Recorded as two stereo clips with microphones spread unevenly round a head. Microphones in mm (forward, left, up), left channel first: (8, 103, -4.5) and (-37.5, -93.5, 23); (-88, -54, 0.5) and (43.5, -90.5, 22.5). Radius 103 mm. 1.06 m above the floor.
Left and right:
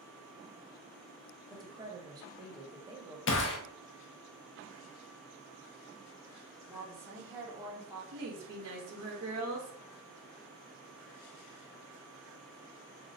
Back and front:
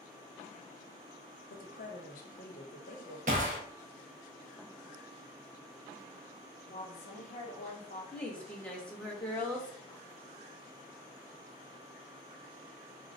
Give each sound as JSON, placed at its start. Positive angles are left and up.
{"t": 1.5, "sound": "a woman speaking", "azimuth_deg": -175, "distance_m": 1.1}
{"t": 3.3, "sound": "a gunshot", "azimuth_deg": 40, "distance_m": 0.6}
{"t": 6.7, "sound": "a woman speaking", "azimuth_deg": 175, "distance_m": 0.9}
{"t": 8.1, "sound": "a woman speaking", "azimuth_deg": -115, "distance_m": 1.7}